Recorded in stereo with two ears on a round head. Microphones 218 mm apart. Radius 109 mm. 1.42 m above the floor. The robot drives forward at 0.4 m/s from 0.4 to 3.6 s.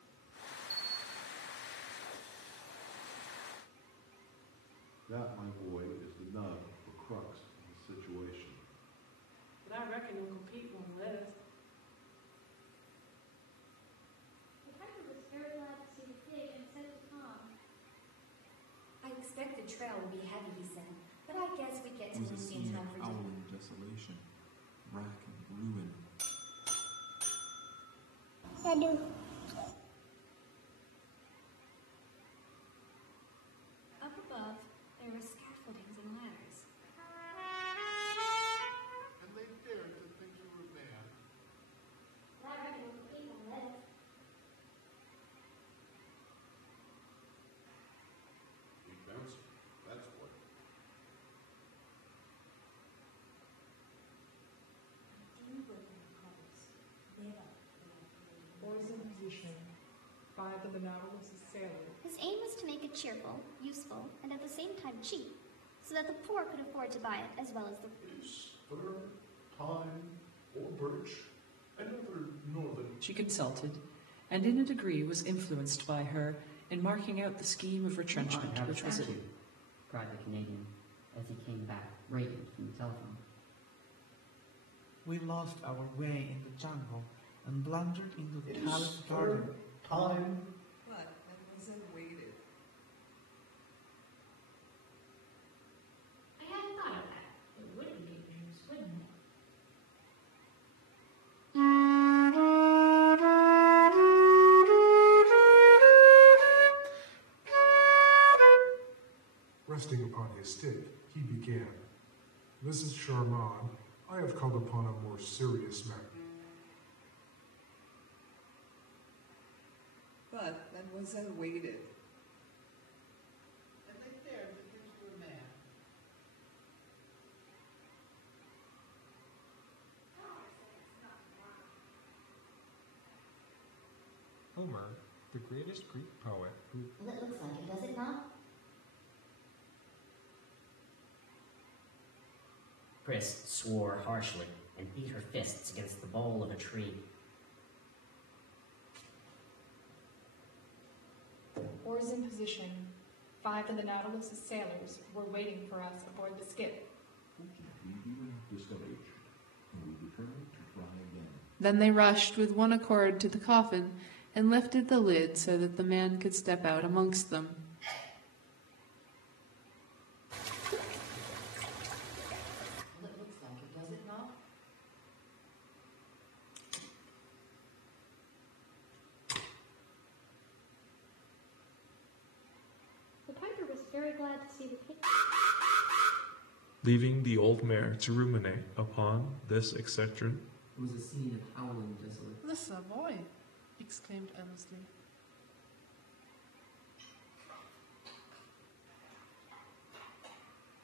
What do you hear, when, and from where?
0.7 s a bell: 30° right (ahead or behind), 1.3 m
5.1 s a man speaking: 55° right (ahead or behind), 1.8 m
9.7 s a woman speaking: 45° right (ahead or behind), 6.5 m
14.7 s a woman speaking: 5° right (ahead or behind), 4 m
19.0 s a woman speaking: 25° right (ahead or behind), 6 m
22.1 s a man speaking: 60° right (ahead or behind), 3 m
26.2 s a buzzer: 30° right (ahead or behind), 6 m
28.4 s a child speaking: 60° right (ahead or behind), 1.3 m
34.0 s a woman speaking: 25° left (ahead or behind), 1.9 m
37.0 s a trumpet: centre (ahead or behind), 3 m
39.2 s a man speaking: 85° right, 3.5 m
42.4 s a woman speaking: 5° right (ahead or behind), 8.5 m
48.8 s a man speaking: 45° right (ahead or behind), 5 m
55.1 s a woman speaking: 20° left (ahead or behind), 7.5 m
58.6 s a woman speaking: 35° left (ahead or behind), 1.1 m
62.0 s a woman speaking: 85° right, 1.7 m
68.0 s a man speaking: 40° right (ahead or behind), 7.5 m
73.0 s a woman speaking: 35° right (ahead or behind), 1.1 m
78.1 s a man speaking: 55° right (ahead or behind), 1.6 m
85.0 s a man speaking: 20° left (ahead or behind), 1.4 m
88.5 s a man speaking: 35° right (ahead or behind), 7.5 m
90.9 s a woman speaking: 35° left (ahead or behind), 2.5 m
96.4 s a woman speaking: 35° left (ahead or behind), 5 m
101.5 s a flute: 80° right, 0.8 m
109.7 s a man speaking: 85° right, 4.5 m
116.1 s a piano: 55° left (ahead or behind), 6.5 m
120.3 s a woman speaking: 30° right (ahead or behind), 2 m
123.9 s a man speaking: 25° right (ahead or behind), 8.5 m
130.2 s a woman speaking: 40° right (ahead or behind), 6 m
134.6 s a man speaking: 60° left (ahead or behind), 0.6 m
137.0 s a woman speaking: 5° right (ahead or behind), 4.5 m
143.1 s a man speaking: 20° left (ahead or behind), 2 m
148.9 s tapping: 70° right (ahead or behind), 3.5 m
151.8 s a woman speaking: 25° left (ahead or behind), 2 m
157.4 s a man speaking: 55° left (ahead or behind), 3 m
161.6 s a woman speaking: 35° right (ahead or behind), 0.6 m
167.8 s a sneeze: 85° right, 2 m
170.3 s a bird: 40° right (ahead or behind), 1.3 m
172.9 s a woman speaking: 35° right (ahead or behind), 8.5 m
176.6 s tape being pulled: 60° left (ahead or behind), 1.8 m
183.3 s a woman speaking: 25° left (ahead or behind), 1.0 m
185.0 s an alarm: 25° right (ahead or behind), 1.9 m
186.8 s a man speaking: 50° left (ahead or behind), 0.6 m
190.8 s a man speaking: 45° left (ahead or behind), 7.5 m
192.4 s a woman speaking: 45° right (ahead or behind), 0.8 m
197.0 s footsteps: 30° right (ahead or behind), 8 m; by 200.6 s 15° right (ahead or behind), 11 m